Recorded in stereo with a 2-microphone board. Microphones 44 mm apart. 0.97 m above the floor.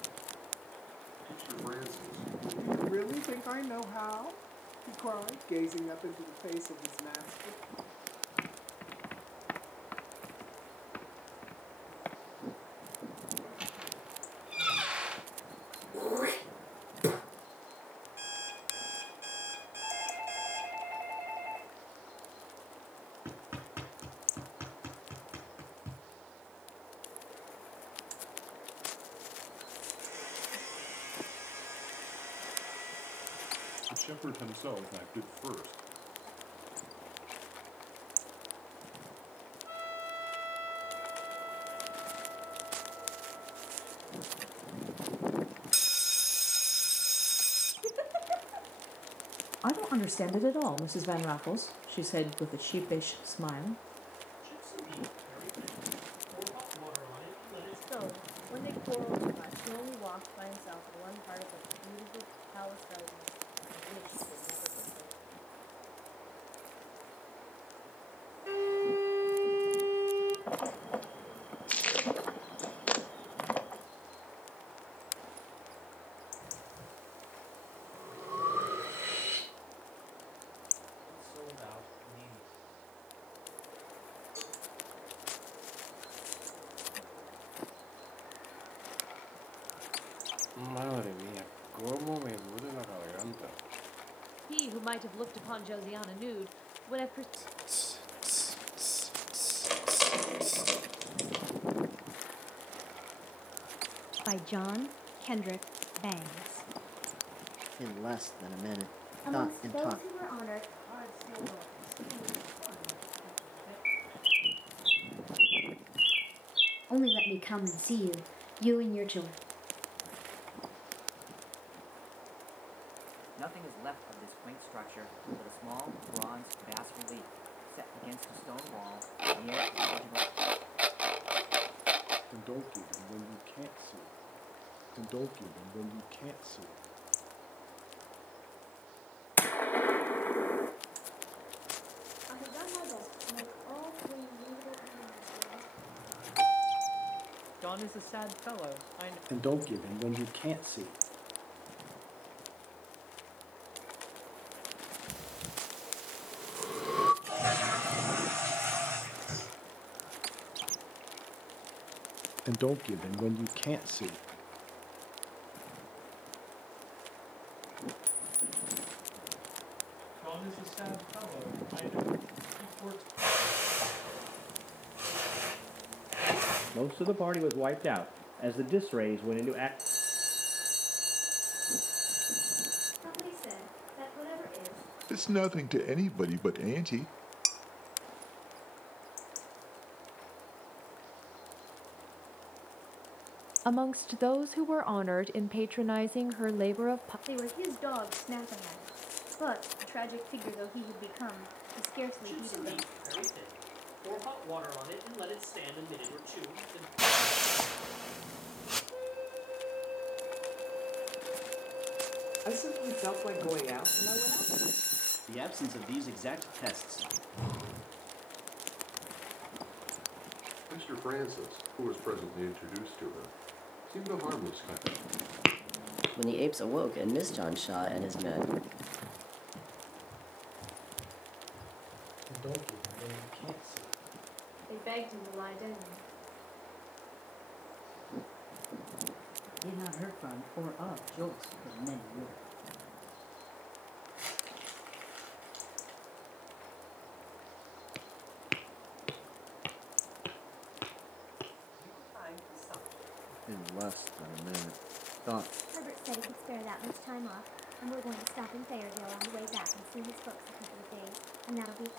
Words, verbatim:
You really think I know how? He cried, gazing up into the face of his master. The shepherd himself acted first. I don't understand it at all, Missus Van Raffles, she said with a sheepish smile. So, when they quarreled too much, he only walked by himself in one part of the beautiful palace garden. Madre mía, cómo me duele la garganta. He who might have looked upon Josiana nude would have per- By John Kendrick Bangs. In less than a minute. Amongst those talk. Who were honored, only let me come and see you, you and your children. Nothing is left of this quaint structure but a small bronze bas-relief set against a stone wall near the original. Then don't give them when you can't see. Then don't give them when you can't see. I have done my best to make all three beautiful things. John is a sad fellow. I know. And don't give him when you can't see. And don't give him when you can't see. John is a sad fellow. I know. He works. Most of the party was wiped out as the disrays went into act. Somebody said that whatever is. It's nothing to anybody but Auntie. Amongst those who were honored in patronizing her labor of pu- They were his dogs snapping at him. But, tragic figure though he had become, he scarcely heeded them. Very thin. Pour hot water on it and let it stand a minute or two. Then... I simply felt like going out and I went out. The absence of these exact tests. Mister Francis, who was presently introduced to her, seemed a harmless couple. When the apes awoke and missed John Shaw and his men. And don't give them when you can't see. They begged him to lie down. He had not heard from or of jokes for many years. In less than a minute. Thought. Herbert said he could spare that much time off, and we're going to stop in Fayersville on the way back and see his folks a couple of days, and that'll be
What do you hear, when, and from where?
1.3 s a man speaking: 80° right, 6.5 m
2.6 s a woman speaking: 80° left, 1.8 m
8.4 s typing on a keyboard: 40° left (ahead or behind), 0.5 m
13.4 s a squeak: 20° right (ahead or behind), 1.2 m
15.9 s throat clearing: 60° right (ahead or behind), 2.5 m
18.2 s an alarm clock: 65° right (ahead or behind), 5.5 m
19.8 s a doorbell: 80° right, 6.5 m
23.2 s hammering: 70° right (ahead or behind), 5.5 m
29.9 s a blender: 85° right, 5.5 m
33.9 s a man speaking: 75° right (ahead or behind), 1.6 m
39.6 s a trumpet: 80° right, 6 m
45.7 s a bell: 10° right (ahead or behind), 0.7 m
47.8 s a giggle: 70° right (ahead or behind), 0.9 m
49.6 s a woman speaking: 75° left (ahead or behind), 1.1 m
54.4 s a man speaking: 85° right, 6 m
57.9 s a woman speaking: 55° left (ahead or behind), 1.6 m
64.1 s keys jangling: 75° right (ahead or behind), 2.5 m
68.5 s a violin: 90° right, 2.5 m
70.5 s a splash: 35° left (ahead or behind), 0.7 m
76.4 s breathing: 80° right, 4 m
81.1 s a man speaking: 40° right (ahead or behind), 5 m
84.3 s a cowbell: 80° right, 6.5 m
90.6 s a cough: 40° right (ahead or behind), 1.1 m
94.5 s a woman speaking: 25° left (ahead or behind), 1.2 m
97.4 s a hiss: 5° left (ahead or behind), 0.7 m
99.6 s a rattle: 5° right (ahead or behind), 1.5 m
104.3 s a woman speaking: 25° left (ahead or behind), 0.7 m
107.8 s a man speaking: 20° right (ahead or behind), 0.7 m
109.2 s a woman speaking: 40° left (ahead or behind), 2 m
110.7 s a woman speaking: 80° right, 6 m
113.8 s a bird: 15° right (ahead or behind), 1.0 m
116.9 s a woman speaking: 35° left (ahead or behind), 2 m
123.4 s a man speaking: 50° right (ahead or behind), 1.6 m
129.2 s an alarm clock: 30° right (ahead or behind), 0.5 m
132.3 s a man speaking: 35° right (ahead or behind), 1.2 m
134.9 s a man speaking: 25° left (ahead or behind), 1.0 m
139.4 s a gunshot: 45° left (ahead or behind), 1.3 m
142.3 s a woman speaking: 80° left, 3.5 m
145.8 s a bell: 80° right, 4.5 m
147.6 s a woman speaking: 50° left (ahead or behind), 1.0 m
149.3 s a man speaking: 40° right (ahead or behind), 1.5 m
155.1 s breathing: 5° right (ahead or behind), 1.0 m
157.2 s a toilet flushing: 70° right (ahead or behind), 4.5 m
162.4 s a man speaking: 25° left (ahead or behind), 0.5 m
168.1 s a clink: 80° right, 1.0 m
170.2 s a woman speaking: 20° right (ahead or behind), 5.5 m
173.2 s a whoosh: 65° right (ahead or behind), 4 m
176.7 s a man speaking: 35° right (ahead or behind), 0.8 m
179.8 s a bell: 10° right (ahead or behind), 0.5 m
183.0 s a woman speaking: 70° right (ahead or behind), 3.5 m
185.1 s a man speaking: 20° right (ahead or behind), 0.7 m
187.4 s dishes clattering: 5° left (ahead or behind), 0.8 m
193.7 s a woman speaking: 35° right (ahead or behind), 0.5 m
197.3 s a woman speaking: 60° left (ahead or behind), 1.5 m
202.2 s a man speaking: 70° right (ahead or behind), 3.5 m
207.0 s a whoosh: 5° left (ahead or behind), 0.7 m
208.9 s a flute: 15° right (ahead or behind), 4.5 m
212.4 s a woman speaking: 55° left (ahead or behind), 2.5 m
213.8 s a bell: 35° left (ahead or behind), 1.8 m
215.3 s a man speaking: 15° left (ahead or behind), 1.7 m
217.1 s breathing: 45° left (ahead or behind), 3 m
220.7 s a man speaking: 40° right (ahead or behind), 2.5 m
224.9 s footsteps: 10° right (ahead or behind), 1.6 m
226.2 s a man speaking: 5° right (ahead or behind), 1.0 m
229.0 s a cupboard door: centre (ahead or behind), 2.5 m
232.3 s a man speaking: 35° right (ahead or behind), 5 m
234.7 s a woman speaking: 60° right (ahead or behind), 4.5 m
239.6 s a man speaking: 10° right (ahead or behind), 1.7 m
244.1 s crumpling: 40° right (ahead or behind), 5 m
247.9 s footsteps: 15° right (ahead or behind), 0.9 m; by 251.5 s 60° left (ahead or behind), 2.5 m
251.8 s a man speaking: 25° right (ahead or behind), 5.5 m
253.5 s a man speaking: 50° right (ahead or behind), 0.7 m
255.7 s a woman speaking: 60° right (ahead or behind), 1.2 m